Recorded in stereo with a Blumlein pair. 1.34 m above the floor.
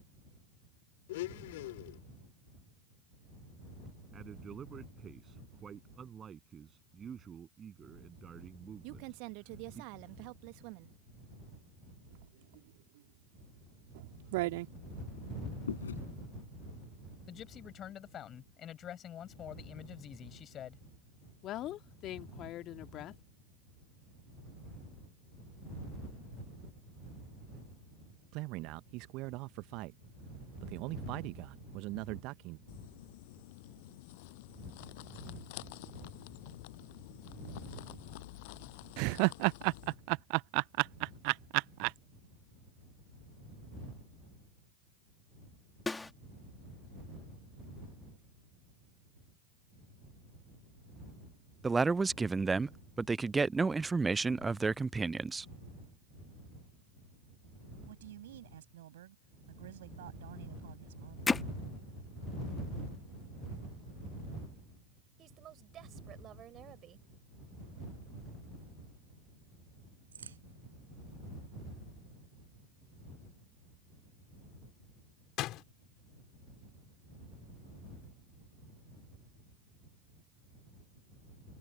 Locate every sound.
1.1 s a blender: 50° left
4.1 s a man speaking: 20° right
8.8 s a woman speaking: 45° right
12.1 s writing: 50° right
15.7 s chewing: 65° left
17.3 s a man speaking: 30° left
21.4 s a woman speaking: 35° left
28.3 s a man speaking: 40° right
32.7 s crumpling: 50° left
39.0 s laughter: 45° right
45.9 s a snare drum: 10° left
51.6 s a man speaking: 10° right
57.9 s a woman speaking: 60° right
61.3 s hammering: 15° left
65.2 s a woman speaking: 30° right
70.1 s a crack: 70° right
75.4 s a door slam: 35° left